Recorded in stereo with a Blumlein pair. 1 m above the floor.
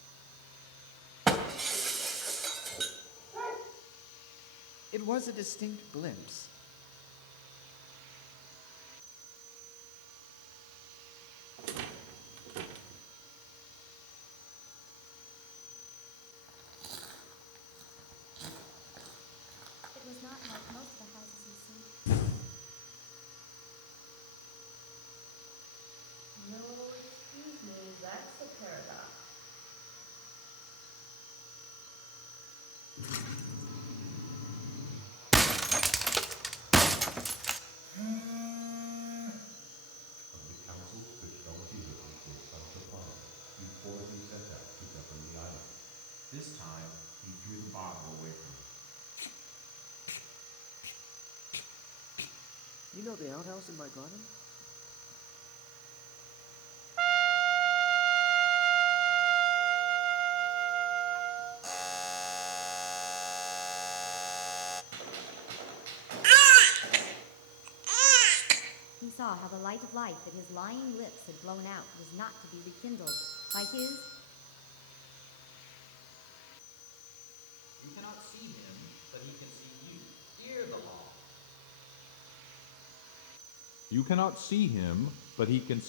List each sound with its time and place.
1.3 s breaking glass: 15° right, 2.5 m
4.9 s a man speaking: 55° left, 1.0 m
11.6 s a rattle: 50° right, 1.8 m
16.5 s chewing: 35° right, 4.5 m
19.9 s a woman speaking: 5° right, 4.5 m
22.1 s an explosion: 55° left, 1.5 m
26.4 s a woman speaking: 55° right, 6.5 m
33.0 s a splash: 55° left, 3.5 m
35.3 s breaking glass: 5° right, 1.2 m
37.8 s a phone buzzing: 60° right, 6 m
40.3 s a man speaking: 50° right, 5.5 m
46.3 s a man speaking: 45° right, 8.5 m
49.2 s tape being pulled: 70° left, 0.9 m
52.9 s a man speaking: 15° left, 1.5 m
57.0 s a trumpet: 35° right, 0.6 m
61.6 s a buzzer: straight ahead, 0.7 m
64.9 s a gunshot: 55° right, 4 m
66.2 s a baby crying: 50° right, 1.4 m
69.0 s a woman speaking: 60° left, 1.0 m
73.1 s a doorbell: 30° right, 5 m
77.8 s a man speaking: 65° left, 4 m
83.9 s a man speaking: 55° left, 0.5 m